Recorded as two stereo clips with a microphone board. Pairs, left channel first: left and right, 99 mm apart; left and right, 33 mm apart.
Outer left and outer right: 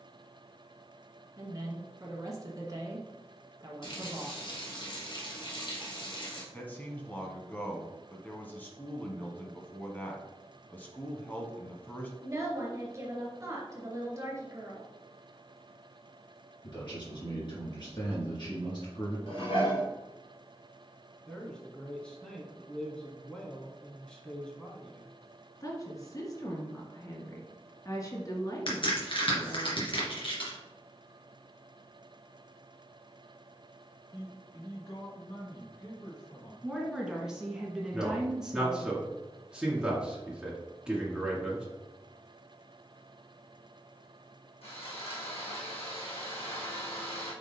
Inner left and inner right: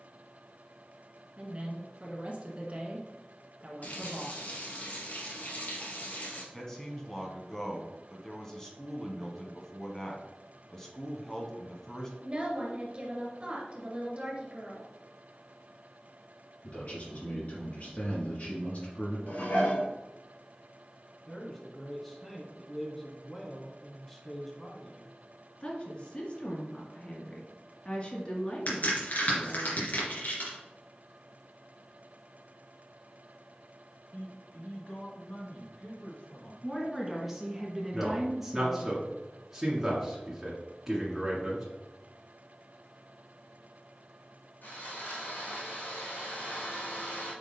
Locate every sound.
1.4 s a woman speaking: 35° right (ahead or behind), 1.6 m
3.8 s a running tap: 55° left (ahead or behind), 2 m
6.5 s a man speaking: 15° left (ahead or behind), 1.2 m
12.2 s a woman speaking: 30° right (ahead or behind), 2.5 m
16.6 s a man speaking: 50° left (ahead or behind), 2.5 m
19.3 s dishes clattering: 70° left (ahead or behind), 2.5 m
21.3 s a man speaking: 10° left (ahead or behind), 1.4 m
25.6 s a woman speaking: 35° left (ahead or behind), 1.8 m
28.7 s a crack: 60° left (ahead or behind), 2.5 m
34.1 s a man speaking: 40° left (ahead or behind), 2 m
36.6 s a woman speaking: 10° right (ahead or behind), 1.8 m
37.9 s a man speaking: 10° right (ahead or behind), 1.6 m
44.6 s sawing: 80° left, 3 m